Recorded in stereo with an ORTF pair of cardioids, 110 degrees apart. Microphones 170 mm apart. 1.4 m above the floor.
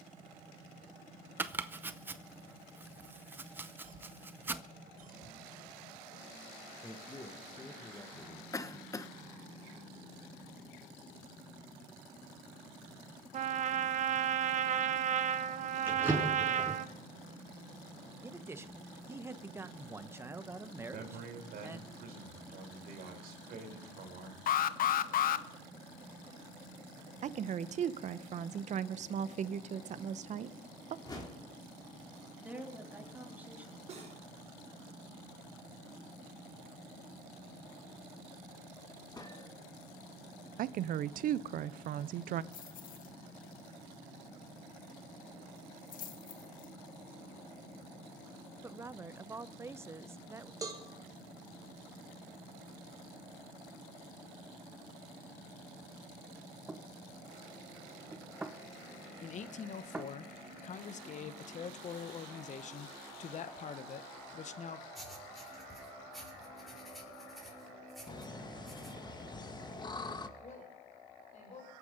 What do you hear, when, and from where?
1.4 s chopping: 10° right, 0.6 m
3.8 s a cough: 50° right, 6.5 m
6.8 s a man speaking: 20° left, 1.4 m
8.5 s a cough: 20° left, 1.1 m
13.3 s a trumpet: 45° right, 0.9 m
15.9 s a drawer: 10° right, 6 m
18.2 s a man speaking: 15° right, 1.0 m
20.8 s a man speaking: 65° right, 4.5 m
24.5 s an alarm: 55° left, 0.8 m
27.2 s a woman speaking: 45° right, 0.8 m
31.1 s a whoosh: 25° left, 3.5 m
32.4 s a woman speaking: 10° right, 2.5 m
33.9 s cutlery clinking: 40° right, 6.5 m
39.2 s a gunshot: 25° left, 1.4 m
40.6 s a woman speaking: 60° right, 0.6 m
42.5 s keys jangling: 55° left, 1.2 m
48.6 s a woman speaking: 15° right, 0.6 m
50.6 s a cowbell: 20° right, 2.0 m
56.7 s knocking: 10° right, 0.8 m
59.2 s a man speaking: 45° left, 0.9 m
65.0 s writing: straight ahead, 5 m
68.1 s laughter: 25° left, 1.5 m
70.4 s a woman speaking: 45° left, 4.5 m